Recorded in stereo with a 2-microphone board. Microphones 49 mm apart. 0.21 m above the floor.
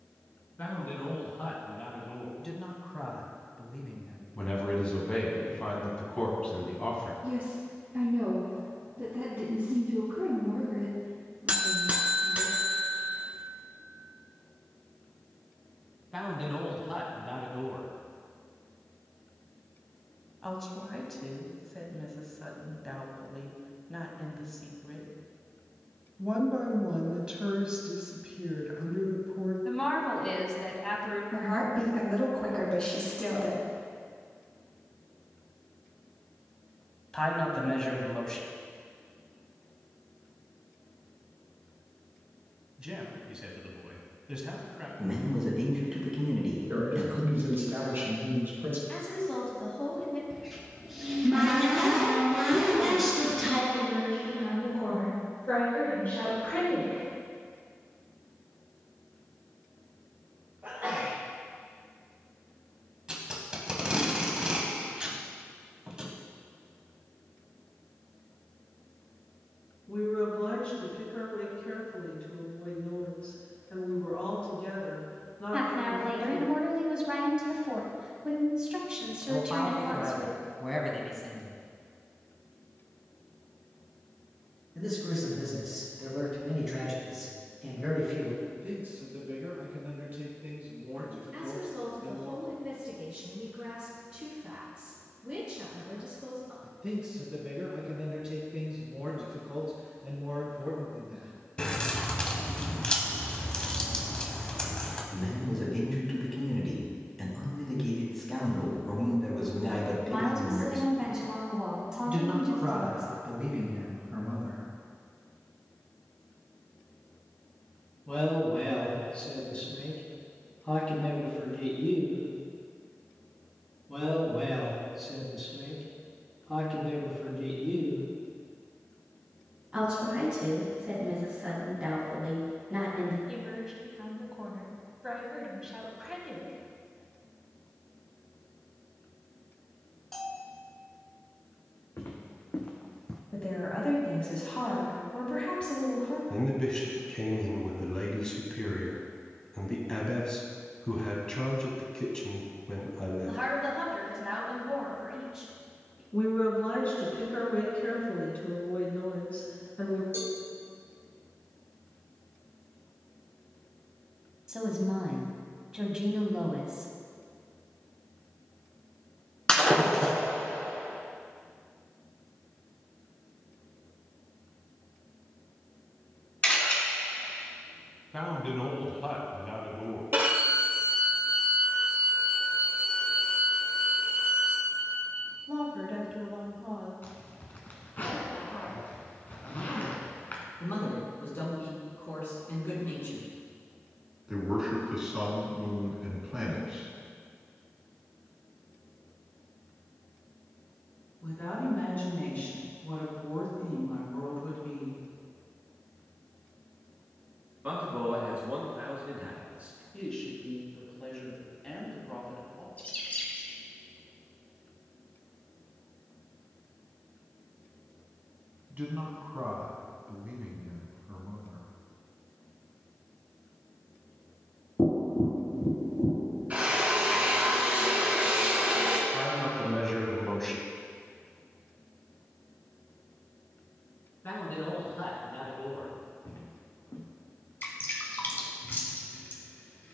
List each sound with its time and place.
0.6 s a man speaking: 55° left (ahead or behind), 2 m; by 2.3 s 20° left (ahead or behind), 1.3 m
2.4 s a man speaking: 10° left (ahead or behind), 1.0 m
4.3 s a man speaking: 25° left (ahead or behind), 1.5 m
7.2 s a woman speaking: 50° right (ahead or behind), 2.5 m
11.5 s a buzzer: 30° right (ahead or behind), 1.0 m
16.1 s a man speaking: 5° right (ahead or behind), 1.3 m
20.4 s a woman speaking: 5° left (ahead or behind), 0.9 m
26.2 s a woman speaking: 20° right (ahead or behind), 0.9 m
29.6 s a woman speaking: 10° left (ahead or behind), 1.2 m
31.3 s a woman speaking: 20° left (ahead or behind), 1.9 m
37.1 s a man speaking: 15° left (ahead or behind), 1.0 m
42.8 s a man speaking: 20° right (ahead or behind), 1.0 m
45.0 s a man speaking: 15° right (ahead or behind), 1.8 m
46.7 s a man speaking: 50° right (ahead or behind), 1.9 m
48.9 s a woman speaking: 20° left (ahead or behind), 1.0 m
50.3 s a cupboard door: 5° right (ahead or behind), 2 m
53.7 s a woman speaking: 45° left (ahead or behind), 3 m
60.6 s a sneeze: 45° right (ahead or behind), 1.7 m
63.1 s tape being pulled: 20° right (ahead or behind), 1.2 m
69.9 s a woman speaking: 30° left (ahead or behind), 1.7 m
75.5 s a woman speaking: 20° right (ahead or behind), 1.2 m
79.3 s a man speaking: centre (ahead or behind), 1.3 m
84.8 s a man speaking: 5° right (ahead or behind), 2 m
88.4 s a man speaking: 40° right (ahead or behind), 2 m
91.3 s a woman speaking: 25° right (ahead or behind), 2.5 m
96.6 s a man speaking: 20° right (ahead or behind), 1.7 m
101.6 s keys jangling: 20° left (ahead or behind), 0.7 m
105.1 s a man speaking: centre (ahead or behind), 1.8 m
110.1 s a woman speaking: 15° right (ahead or behind), 1.9 m
112.0 s a man speaking: 30° right (ahead or behind), 1.9 m
118.1 s a man speaking: 25° left (ahead or behind), 1.9 m
123.9 s a man speaking: 5° right (ahead or behind), 2 m
129.7 s a woman speaking: 20° right (ahead or behind), 1.9 m
133.3 s a woman speaking: 10° right (ahead or behind), 1.3 m
140.1 s a bell: 5° left (ahead or behind), 0.7 m
142.0 s footsteps: 55° left (ahead or behind), 1.3 m; by 143.2 s 5° left (ahead or behind), 0.7 m
143.3 s a woman speaking: 25° left (ahead or behind), 1.1 m
146.3 s a man speaking: 15° left (ahead or behind), 1.2 m
153.3 s a woman speaking: 10° right (ahead or behind), 1.1 m
156.1 s a woman speaking: 30° left (ahead or behind), 1.8 m
160.1 s a cowbell: 55° right (ahead or behind), 1.4 m
164.5 s a woman speaking: 15° right (ahead or behind), 1.0 m
169.5 s breaking glass: 20° left (ahead or behind), 1.3 m
176.4 s a camera shutter: 30° left (ahead or behind), 2.5 m
178.1 s a man speaking: 10° left (ahead or behind), 1.1 m
180.1 s a violin: 50° right (ahead or behind), 3 m
185.5 s a woman speaking: 20° right (ahead or behind), 1.3 m
187.0 s a zipper: 40° left (ahead or behind), 1.0 m
190.6 s a man speaking: 50° left (ahead or behind), 2 m
194.3 s a man speaking: 15° right (ahead or behind), 2 m
201.2 s a woman speaking: 40° left (ahead or behind), 2.5 m
207.6 s a man speaking: 35° right (ahead or behind), 2.5 m
209.9 s a woman speaking: 15° left (ahead or behind), 1.8 m
212.8 s a bird: 35° left (ahead or behind), 1.1 m
218.7 s a man speaking: 40° right (ahead or behind), 1.4 m
224.8 s tapping: 75° left (ahead or behind), 1.8 m
226.5 s a drill: 30° right (ahead or behind), 1.2 m
229.1 s a man speaking: 5° left (ahead or behind), 1.1 m
234.2 s a man speaking: 55° left (ahead or behind), 2.5 m
236.2 s footsteps: 80° left, 1.6 m
237.6 s dripping: 50° left (ahead or behind), 0.9 m